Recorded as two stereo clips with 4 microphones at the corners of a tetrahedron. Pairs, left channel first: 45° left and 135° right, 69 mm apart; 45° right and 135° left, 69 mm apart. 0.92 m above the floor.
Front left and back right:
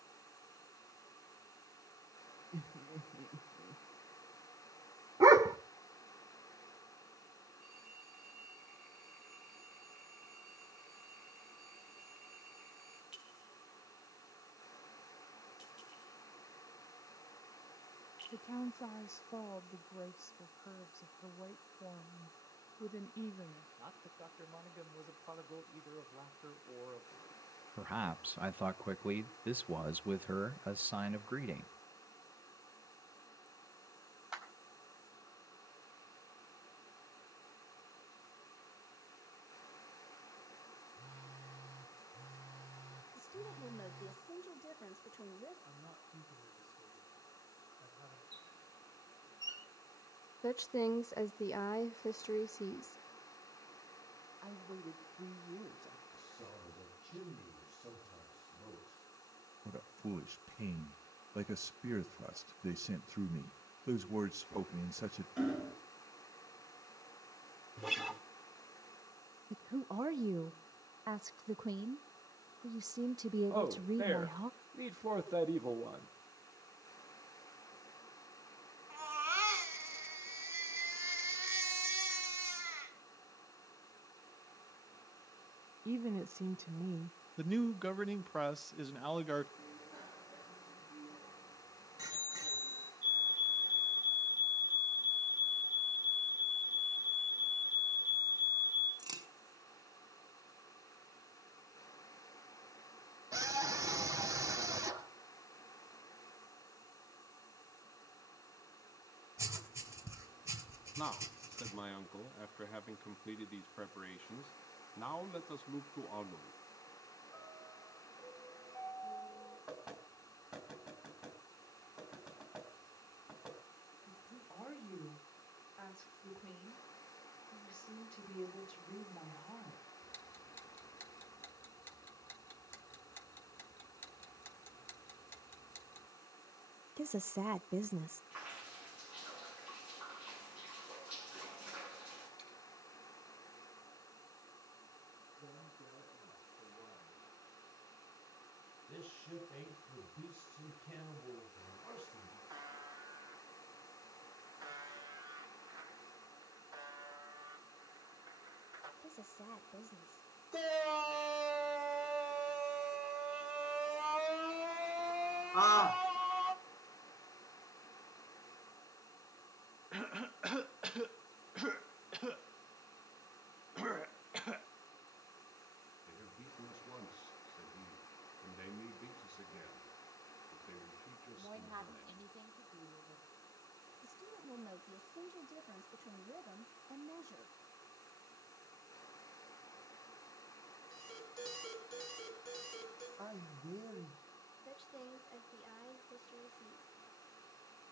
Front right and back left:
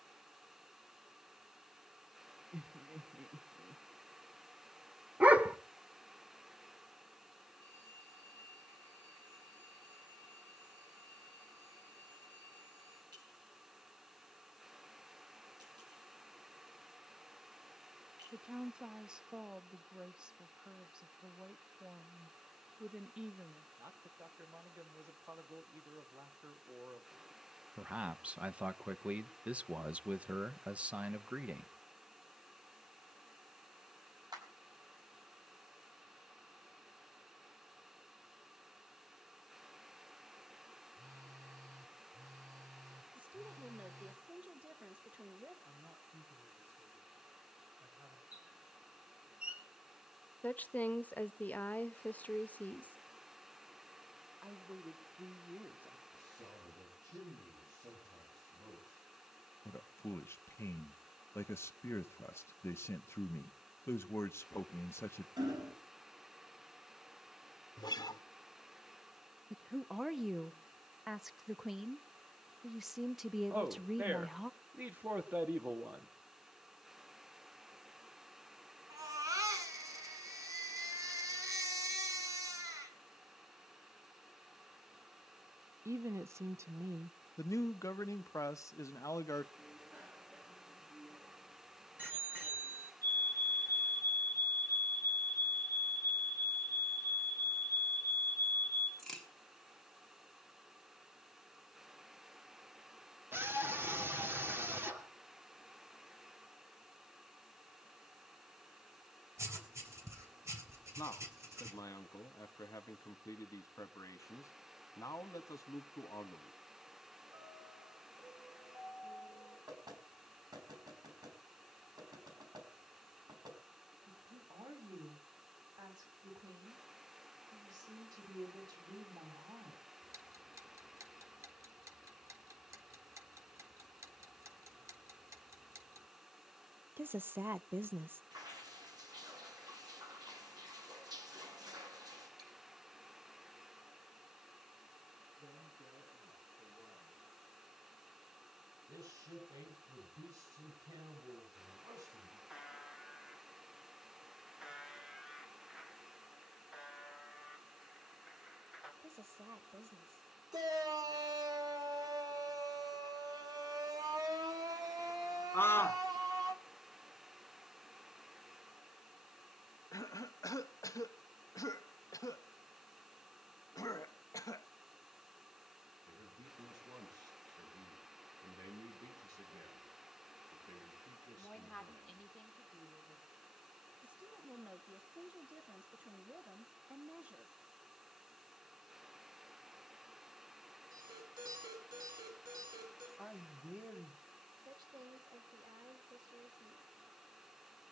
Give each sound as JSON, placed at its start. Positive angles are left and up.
{"t": 2.5, "sound": "laughter", "azimuth_deg": -155, "distance_m": 1.0}
{"t": 5.2, "sound": "a dog barking", "azimuth_deg": -155, "distance_m": 1.0}
{"t": 7.6, "sound": "a phone ringing", "azimuth_deg": 130, "distance_m": 8.0}
{"t": 13.1, "sound": "a clink", "azimuth_deg": 145, "distance_m": 10.0}
{"t": 18.3, "sound": "a woman speaking", "azimuth_deg": 65, "distance_m": 0.5}
{"t": 23.8, "sound": "a man speaking", "azimuth_deg": -175, "distance_m": 1.6}
{"t": 27.8, "sound": "a man speaking", "azimuth_deg": -170, "distance_m": 0.6}
{"t": 34.3, "sound": "a clap", "azimuth_deg": 145, "distance_m": 4.5}
{"t": 40.9, "sound": "a phone buzzing", "azimuth_deg": 165, "distance_m": 6.5}
{"t": 43.1, "sound": "a woman speaking", "azimuth_deg": 75, "distance_m": 1.2}
{"t": 45.6, "sound": "a man speaking", "azimuth_deg": -170, "distance_m": 6.5}
{"t": 48.3, "sound": "a squeak", "azimuth_deg": -150, "distance_m": 3.5}
{"t": 50.4, "sound": "a woman speaking", "azimuth_deg": 20, "distance_m": 0.8}
{"t": 54.4, "sound": "a woman speaking", "azimuth_deg": -160, "distance_m": 1.8}
{"t": 56.1, "sound": "a man speaking", "azimuth_deg": 145, "distance_m": 6.5}
{"t": 59.6, "sound": "a man speaking", "azimuth_deg": -95, "distance_m": 0.8}
{"t": 65.4, "sound": "hammering", "azimuth_deg": 145, "distance_m": 4.0}
{"t": 67.8, "sound": "a guitar", "azimuth_deg": -50, "distance_m": 1.2}
{"t": 69.5, "sound": "a woman speaking", "azimuth_deg": -140, "distance_m": 0.9}
{"t": 73.5, "sound": "a man speaking", "azimuth_deg": -160, "distance_m": 1.3}
{"t": 78.9, "sound": "a baby crying", "azimuth_deg": 170, "distance_m": 3.5}
{"t": 85.8, "sound": "a woman speaking", "azimuth_deg": 180, "distance_m": 0.8}
{"t": 87.4, "sound": "a man speaking", "azimuth_deg": -40, "distance_m": 0.8}
{"t": 89.6, "sound": "a bicycle bell", "azimuth_deg": -160, "distance_m": 6.5}
{"t": 93.0, "sound": "a fire alarm", "azimuth_deg": 165, "distance_m": 5.0}
{"t": 99.0, "sound": "a crack", "azimuth_deg": -135, "distance_m": 3.5}
{"t": 103.3, "sound": "a scream", "azimuth_deg": -170, "distance_m": 3.0}
{"t": 109.4, "sound": "writing", "azimuth_deg": 180, "distance_m": 3.5}
{"t": 111.0, "sound": "a man speaking", "azimuth_deg": -25, "distance_m": 1.4}
{"t": 117.3, "sound": "a piano", "azimuth_deg": 120, "distance_m": 8.5}
{"t": 119.7, "sound": "knocking", "azimuth_deg": 150, "distance_m": 4.0}
{"t": 124.1, "sound": "a woman speaking", "azimuth_deg": 120, "distance_m": 4.5}
{"t": 130.0, "sound": "ticking", "azimuth_deg": 100, "distance_m": 1.6}
{"t": 137.0, "sound": "a woman speaking", "azimuth_deg": 180, "distance_m": 0.5}
{"t": 138.3, "sound": "dripping", "azimuth_deg": 155, "distance_m": 9.0}
{"t": 142.4, "sound": "chewing", "azimuth_deg": 155, "distance_m": 7.5}
{"t": 145.4, "sound": "a man speaking", "azimuth_deg": 180, "distance_m": 8.0}
{"t": 148.9, "sound": "a man speaking", "azimuth_deg": 115, "distance_m": 5.5}
{"t": 152.5, "sound": "a buzzer", "azimuth_deg": -145, "distance_m": 2.5}
{"t": 159.0, "sound": "a woman speaking", "azimuth_deg": 90, "distance_m": 1.7}
{"t": 160.5, "sound": "a shout", "azimuth_deg": 150, "distance_m": 3.5}
{"t": 165.5, "sound": "a scream", "azimuth_deg": 10, "distance_m": 0.6}
{"t": 169.9, "sound": "a cough", "azimuth_deg": -60, "distance_m": 0.7}
{"t": 176.1, "sound": "a man speaking", "azimuth_deg": 155, "distance_m": 9.0}
{"t": 181.4, "sound": "a woman speaking", "azimuth_deg": -135, "distance_m": 2.5}
{"t": 184.0, "sound": "a woman speaking", "azimuth_deg": -155, "distance_m": 1.7}
{"t": 190.9, "sound": "an alarm", "azimuth_deg": 130, "distance_m": 7.0}
{"t": 193.2, "sound": "a man speaking", "azimuth_deg": -150, "distance_m": 3.0}
{"t": 194.7, "sound": "a woman speaking", "azimuth_deg": 135, "distance_m": 3.5}